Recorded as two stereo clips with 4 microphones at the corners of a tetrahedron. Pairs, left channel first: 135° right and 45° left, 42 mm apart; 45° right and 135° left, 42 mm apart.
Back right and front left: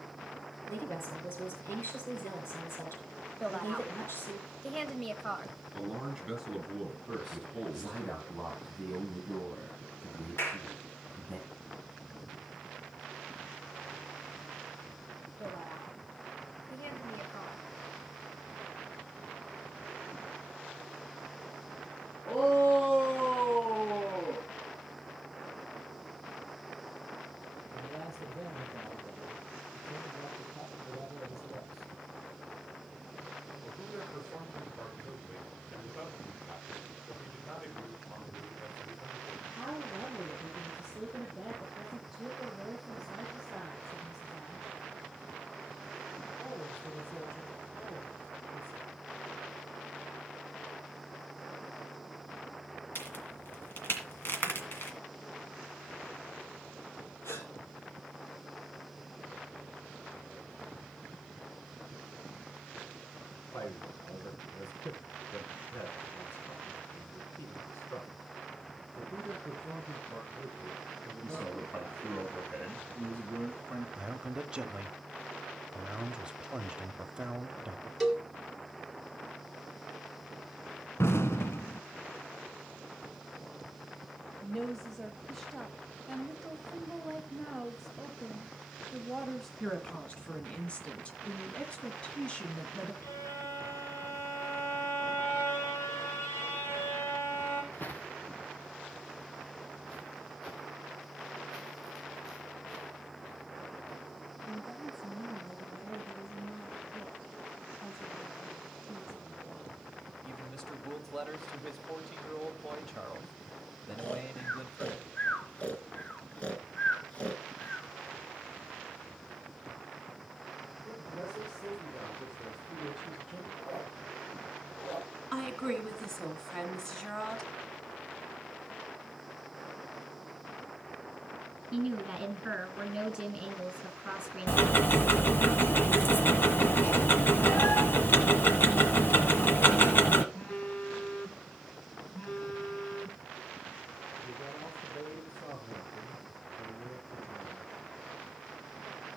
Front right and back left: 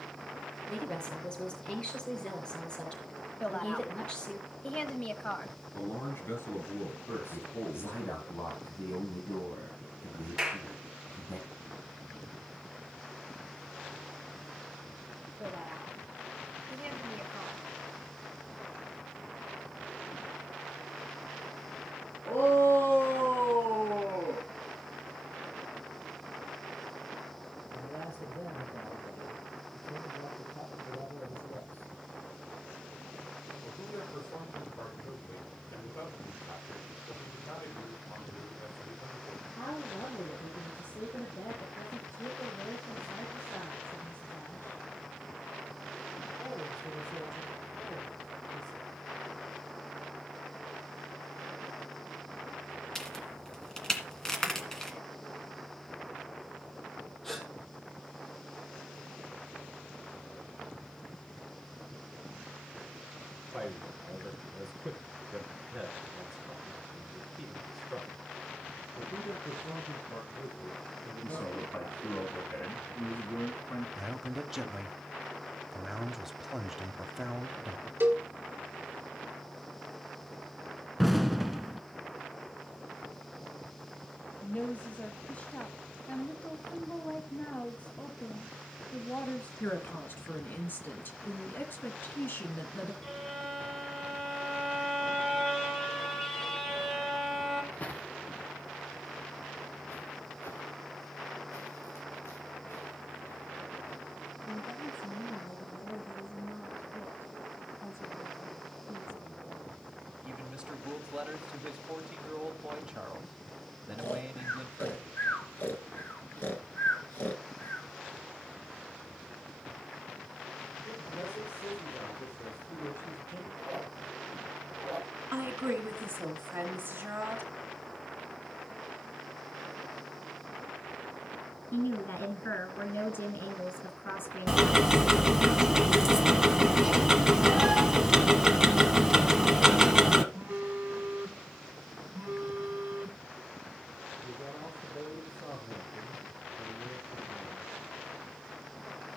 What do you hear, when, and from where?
0.7 s a woman speaking: 115° right, 5 m
3.4 s a woman speaking: 60° right, 1.0 m
5.7 s a man speaking: 40° right, 4 m
7.1 s a man speaking: 50° right, 8.5 m
10.4 s a clap: 145° right, 4.5 m
15.4 s a woman speaking: 145° right, 4.5 m
22.2 s a shout: 70° right, 8 m
27.7 s a man speaking: 35° right, 6 m
33.6 s a man speaking: 55° right, 6 m
39.5 s a woman speaking: 35° right, 6.5 m
46.4 s a man speaking: 125° right, 4.5 m
53.0 s a crack: 120° right, 2 m
57.2 s a gasp: 130° right, 2.5 m
63.5 s a man speaking: 145° right, 3.5 m
69.0 s a man speaking: 35° right, 5 m
71.2 s a man speaking: 65° right, 2 m
74.0 s a man speaking: 60° left, 1.0 m
78.0 s a cowbell: 135° left, 2 m
81.0 s an explosion: 140° right, 0.6 m
84.4 s a woman speaking: 55° right, 1.2 m
89.6 s a woman speaking: 75° right, 2.5 m
93.0 s a violin: 120° right, 3 m
97.7 s footsteps: 95° right, 3 m; by 104.1 s 40° right, 9 m
104.5 s a woman speaking: 40° right, 8.5 m
110.2 s a man speaking: 155° left, 1.4 m
114.0 s snoring: 75° right, 1.2 m
120.8 s a man speaking: 55° right, 9 m
123.6 s a squeak: 140° right, 3.5 m
125.3 s a woman speaking: 145° left, 2.5 m
131.7 s a woman speaking: 25° right, 2.5 m
134.5 s ticking: 155° right, 1.0 m
140.3 s a phone buzzing: 165° left, 1.2 m
144.2 s a man speaking: 100° right, 3.5 m